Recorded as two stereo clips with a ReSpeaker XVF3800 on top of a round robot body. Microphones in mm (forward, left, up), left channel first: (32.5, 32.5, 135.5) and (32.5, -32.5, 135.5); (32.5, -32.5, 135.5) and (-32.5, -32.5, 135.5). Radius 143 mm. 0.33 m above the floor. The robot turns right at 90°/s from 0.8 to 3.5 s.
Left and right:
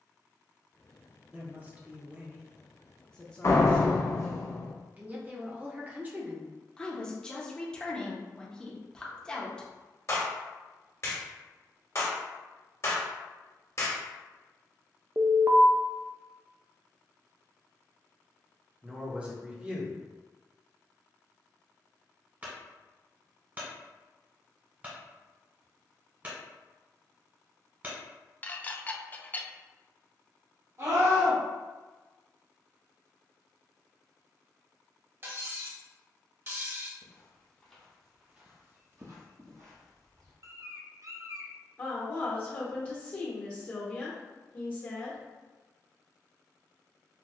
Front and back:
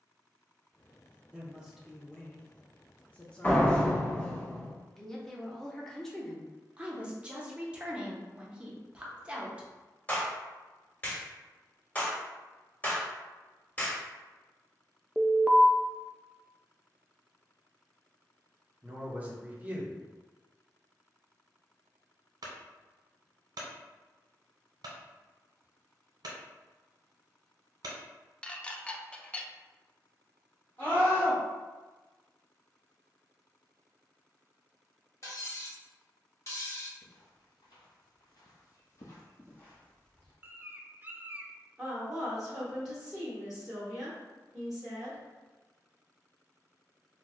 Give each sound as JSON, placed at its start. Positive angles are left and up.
{"t": 1.3, "sound": "a man speaking", "azimuth_deg": -140, "distance_m": 0.8}
{"t": 3.4, "sound": "a door slam", "azimuth_deg": 55, "distance_m": 0.9}
{"t": 5.0, "sound": "a woman speaking", "azimuth_deg": -80, "distance_m": 0.9}
{"t": 6.8, "sound": "a woman speaking", "azimuth_deg": 140, "distance_m": 0.9}
{"t": 10.1, "sound": "a clap", "azimuth_deg": 60, "distance_m": 1.4}
{"t": 15.2, "sound": "an alarm", "azimuth_deg": -100, "distance_m": 0.6}
{"t": 18.8, "sound": "a man speaking", "azimuth_deg": -140, "distance_m": 1.2}
{"t": 22.4, "sound": "a clunk", "azimuth_deg": -160, "distance_m": 0.6}
{"t": 28.4, "sound": "dishes clattering", "azimuth_deg": 55, "distance_m": 0.5}
{"t": 30.8, "sound": "a scream", "azimuth_deg": -65, "distance_m": 2.0}
{"t": 35.2, "sound": "cutlery clinking", "azimuth_deg": -40, "distance_m": 1.5}
{"t": 37.0, "sound": "footsteps", "azimuth_deg": 30, "distance_m": 1.0}
{"t": 40.4, "sound": "a bird", "azimuth_deg": -120, "distance_m": 0.5}
{"t": 41.8, "sound": "a woman speaking", "azimuth_deg": 105, "distance_m": 1.4}